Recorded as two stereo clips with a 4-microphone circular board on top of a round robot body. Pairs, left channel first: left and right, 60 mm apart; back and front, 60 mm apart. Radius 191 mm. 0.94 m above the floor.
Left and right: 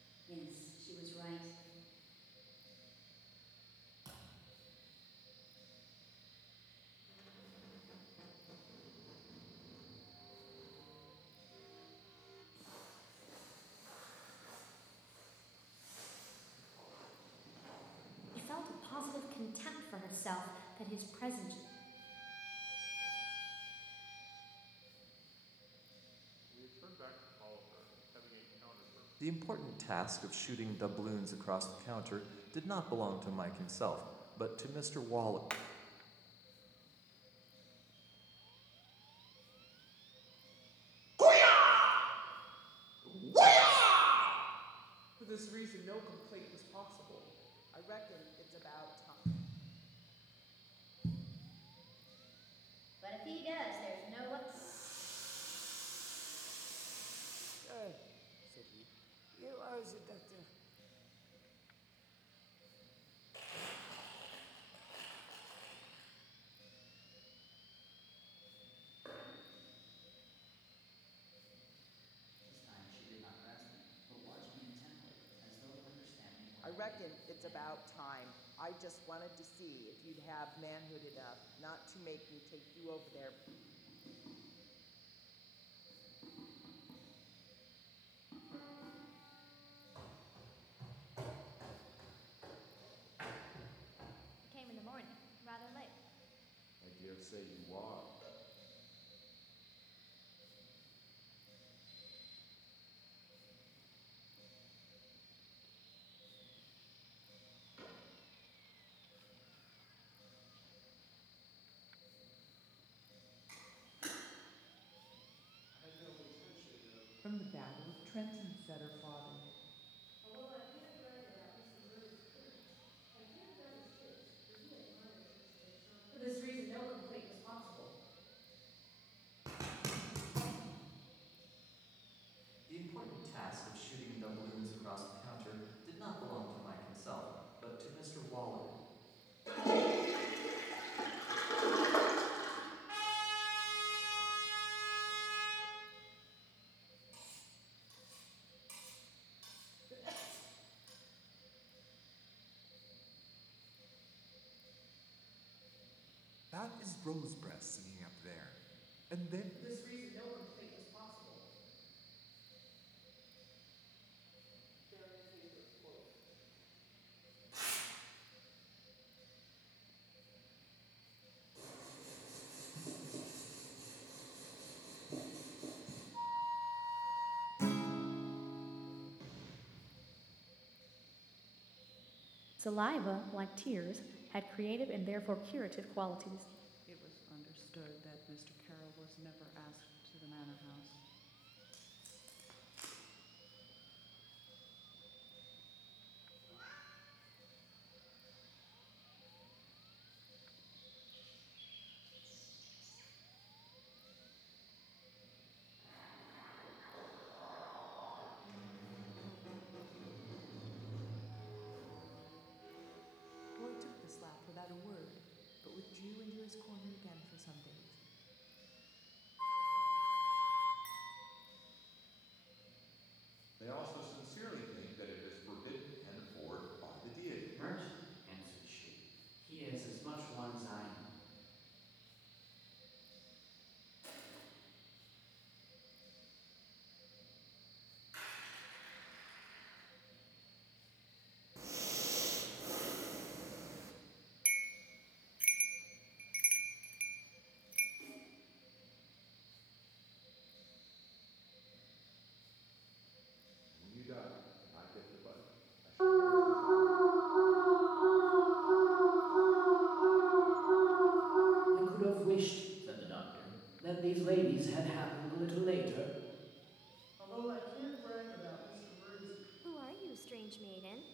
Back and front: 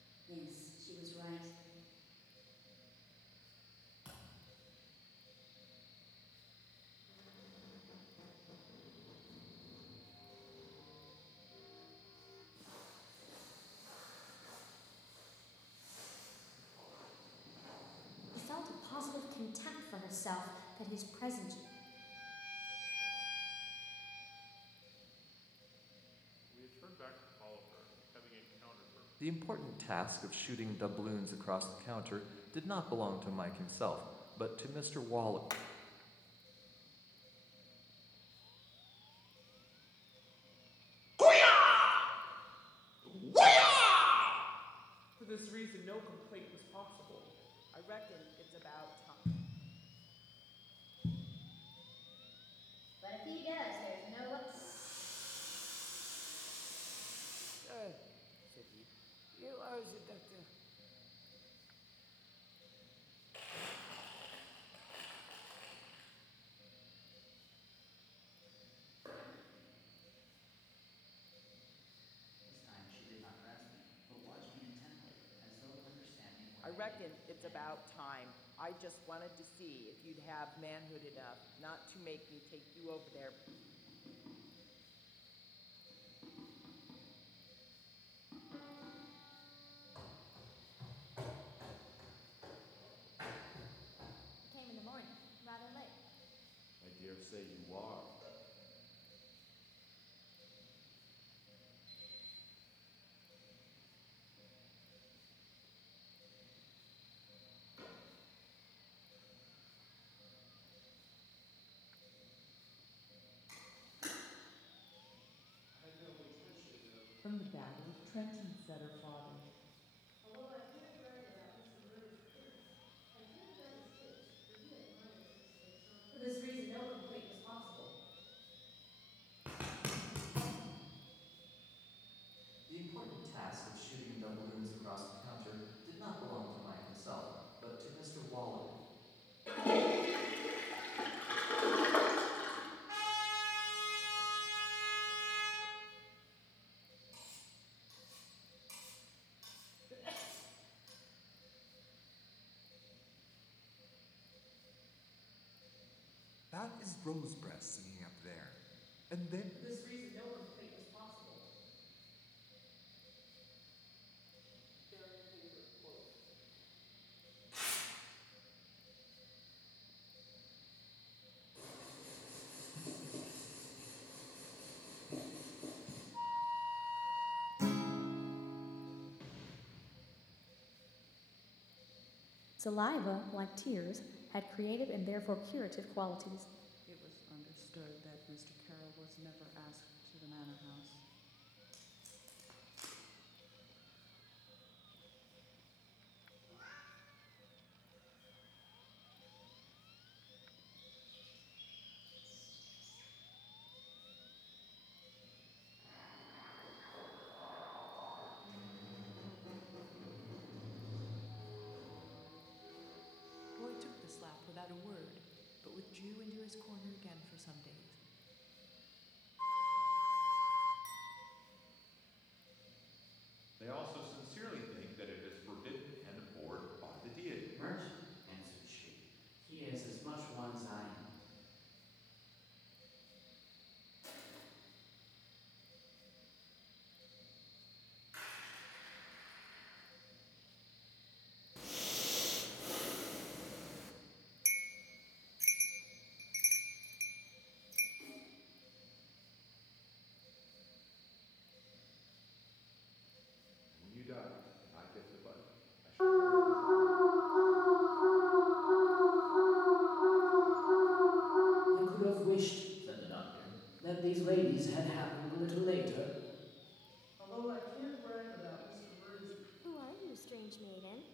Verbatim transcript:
Yes, she was right. He felt a positive contempt for herself that his presence The important task of shooting doubloons across the counter did not belong to Mike himself, but to Mister Waller. For this reason, no complaint was possible. I reckon it's about time. But if he does, there's no one... Sir, said he. You are the doctor. This time she did not grasp me, but watched me intently, as though to understand me. I reckon it's about time. I just wanted to see if you'd have manhood enough not to make me take you over there. Rather late. I dare say you are. From the Battle of Trenton, said her father. Although I can't write about Mister Murray's appearance, I can about his taste, for he admires his face. For this reason, no complaint was possible. The important task of shooting doubloons across the counter did not belong to Mike himself, but to Mister Waller. That is Rosebreast singing up there. And then... For this reason, no complaint was possible. Saliva, like tears, had creative and therefore curative qualities. It was understood that Mister Carroll was never asked to the manor house. Without a word, but withdrew into his corner again for some days. They also sincerely think that it is forbidden and abhorred by the deity. Merchant, answered she, he is as much one as I am. You die, and I get the button. I could have wished, said the doctor, that these ladies had happened a little later. Although I can't brag about Mister Murray's... Who are you, strange maiden?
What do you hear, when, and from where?
0.3 s a woman speaking: 20° left, 3 m
4.0 s a thud: 70° right, 3 m
7.1 s a squeak: 175° left, 0.9 m
12.6 s footsteps: 5° left, 1.5 m; by 19.4 s 30° right, 7.5 m
18.4 s a woman speaking: 155° left, 1.6 m
21.6 s a violin: 65° right, 1.1 m
26.5 s a man speaking: 105° right, 1.5 m
29.2 s a man speaking: 55° right, 0.9 m
35.5 s hammering: 165° left, 0.8 m
41.2 s a shout: 85° right, 1.5 m
45.2 s a woman speaking: 115° right, 1.6 m
47.7 s a woman speaking: 125° left, 1.0 m
49.2 s a thud: 125° left, 1.3 m
53.0 s a woman speaking: 175° right, 2.5 m
54.5 s a running tap: 50° right, 2.5 m
57.6 s a man speaking: 60° right, 0.7 m
63.3 s crumpling: 120° left, 1.0 m
69.0 s a dropped coin: 15° right, 2.5 m
72.5 s a man speaking: 105° right, 3.5 m
76.6 s a woman speaking: 120° left, 0.6 m
83.5 s tapping: 90° left, 2 m
88.5 s a piano: 105° right, 1.5 m
90.0 s running footsteps: 90° right, 3.5 m; by 94.2 s 5° right, 6 m
94.4 s a woman speaking: 165° left, 1.2 m
96.8 s a man speaking: 125° left, 1.4 m
98.2 s a cowbell: 30° left, 3 m
101.9 s an alarm clock: 35° right, 4 m
107.8 s a cupboard door: 30° right, 5.5 m
113.5 s a camera shutter: 30° right, 6.5 m
115.7 s a man speaking: 15° right, 4 m
117.2 s a woman speaking: 170° left, 0.9 m
120.2 s a woman speaking: 55° right, 3.5 m
126.1 s a woman speaking: 30° right, 6.5 m
129.5 s a zipper: 65° right, 1.3 m
132.7 s a man speaking: 5° left, 4.5 m
139.5 s a toilet flushing: 115° left, 1.8 m
142.9 s a trumpet: 40° right, 3.5 m
147.1 s cutlery clinking: 35° right, 3.5 m
149.9 s a sneeze: 115° right, 2.5 m
156.5 s a man speaking: 135° right, 1.0 m
159.5 s a woman speaking: 40° right, 3.5 m
164.9 s tearing paper: 95° right, 3 m
171.6 s scissors: 115° right, 0.9 m
176.1 s a flute: 60° right, 0.9 m
177.6 s a guitar: 45° left, 0.9 m
179.2 s an explosion: 105° right, 0.6 m
182.6 s a woman speaking: 160° right, 0.7 m
186.9 s a woman speaking: 25° left, 1.2 m
191.7 s tape being pulled: 35° right, 1.2 m
196.5 s a cat meowing: straight ahead, 6 m
200.8 s a bird: 40° right, 0.6 m
205.8 s boiling: 50° right, 4.5 m
208.4 s a squeak: 10° left, 2 m
213.6 s a woman speaking: 90° left, 1.2 m
219.4 s a flute: 140° left, 1.1 m
220.8 s a clink: 20° left, 1.7 m
223.6 s a man speaking: 75° left, 2 m
227.5 s a man speaking: 20° right, 4.5 m
234.0 s crushing: 140° left, 2 m
238.1 s a rattle: 45° right, 5.5 m
241.6 s breathing: 85° right, 1.3 m
244.4 s a bell: 25° right, 0.6 m
248.0 s a snare drum: 60° right, 5 m
253.7 s a man speaking: 90° right, 1.5 m
256.0 s an alarm: 100° right, 2.5 m
261.7 s a man speaking: 155° right, 2.5 m
267.2 s a woman speaking: 145° right, 4 m
269.6 s a woman speaking: 175° left, 0.7 m